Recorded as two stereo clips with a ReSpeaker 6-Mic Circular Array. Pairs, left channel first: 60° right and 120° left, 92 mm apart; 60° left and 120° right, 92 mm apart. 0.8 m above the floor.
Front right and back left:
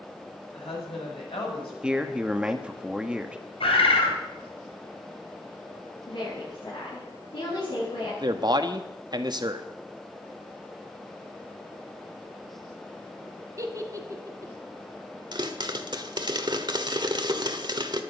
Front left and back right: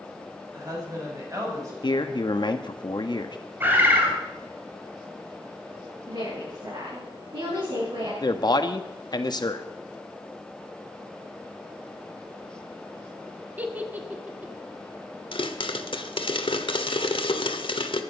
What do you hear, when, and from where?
0.5 s a woman speaking: 65° right, 6 m
1.8 s a man speaking: 45° left, 1.3 m
3.6 s a bird: 50° right, 2.5 m
6.1 s a woman speaking: 80° right, 7.5 m
8.2 s a man speaking: 90° left, 1.1 m
13.6 s a giggle: 170° left, 1.4 m
15.3 s a pop: 80° left, 1.2 m